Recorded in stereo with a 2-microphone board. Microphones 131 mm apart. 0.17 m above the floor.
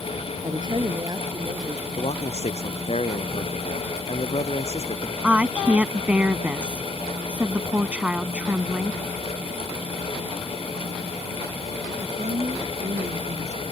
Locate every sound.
0.4 s a woman speaking: 30° right (ahead or behind)
2.0 s a man speaking: 50° left (ahead or behind)
5.2 s a woman speaking: 10° right (ahead or behind)
12.0 s a woman speaking: 55° right (ahead or behind)